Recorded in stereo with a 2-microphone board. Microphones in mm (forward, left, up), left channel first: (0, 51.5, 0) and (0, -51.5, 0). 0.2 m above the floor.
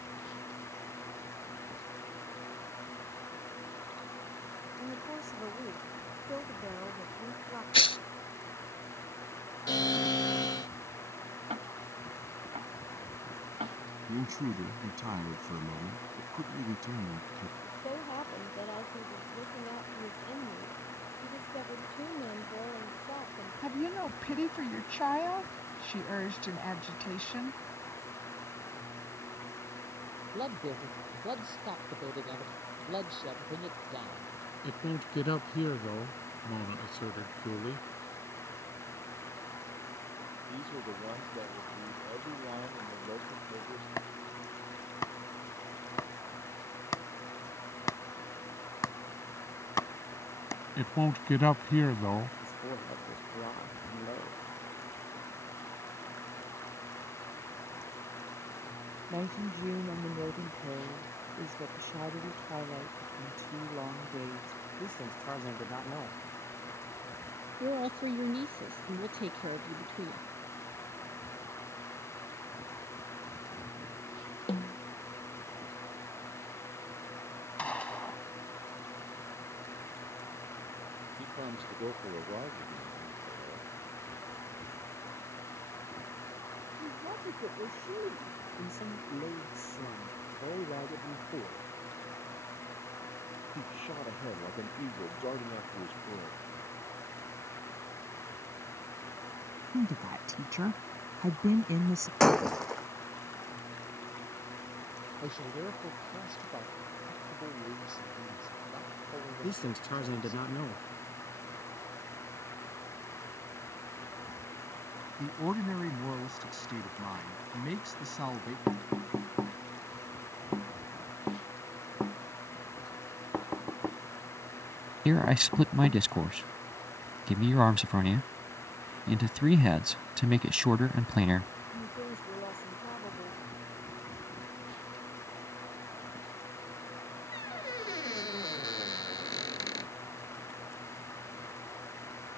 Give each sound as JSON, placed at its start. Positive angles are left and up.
{"t": 4.8, "sound": "a woman speaking", "side_deg": 0}
{"t": 7.7, "sound": "tearing paper", "side_deg": 65}
{"t": 9.7, "sound": "a buzzer", "side_deg": 40}
{"t": 11.5, "sound": "ticking", "side_deg": -70}
{"t": 14.1, "sound": "a man speaking", "side_deg": -35}
{"t": 17.6, "sound": "a woman speaking", "side_deg": 60}
{"t": 23.6, "sound": "a woman speaking", "side_deg": 15}
{"t": 30.3, "sound": "a man speaking", "side_deg": -50}
{"t": 34.6, "sound": "a man speaking", "side_deg": 55}
{"t": 40.5, "sound": "a man speaking", "side_deg": -55}
{"t": 44.0, "sound": "chopping", "side_deg": 35}
{"t": 50.8, "sound": "a man speaking", "side_deg": 20}
{"t": 52.4, "sound": "a man speaking", "side_deg": 70}
{"t": 59.1, "sound": "a woman speaking", "side_deg": -30}
{"t": 64.8, "sound": "a man speaking", "side_deg": 10}
{"t": 67.6, "sound": "a woman speaking", "side_deg": -65}
{"t": 74.5, "sound": "a snare drum", "side_deg": 65}
{"t": 77.6, "sound": "a gunshot", "side_deg": 15}
{"t": 81.2, "sound": "a man speaking", "side_deg": -75}
{"t": 86.8, "sound": "a woman speaking", "side_deg": -85}
{"t": 88.6, "sound": "a man speaking", "side_deg": 85}
{"t": 93.5, "sound": "a man speaking", "side_deg": 80}
{"t": 99.7, "sound": "a woman speaking", "side_deg": -30}
{"t": 102.2, "sound": "breaking glass", "side_deg": 5}
{"t": 105.2, "sound": "a man speaking", "side_deg": -10}
{"t": 109.4, "sound": "a man speaking", "side_deg": 60}
{"t": 115.2, "sound": "a man speaking", "side_deg": 0}
{"t": 118.7, "sound": "knocking", "side_deg": -5}
{"t": 125.0, "sound": "a man speaking", "side_deg": -10}
{"t": 131.7, "sound": "a woman speaking", "side_deg": 60}
{"t": 137.3, "sound": "a squeak", "side_deg": 40}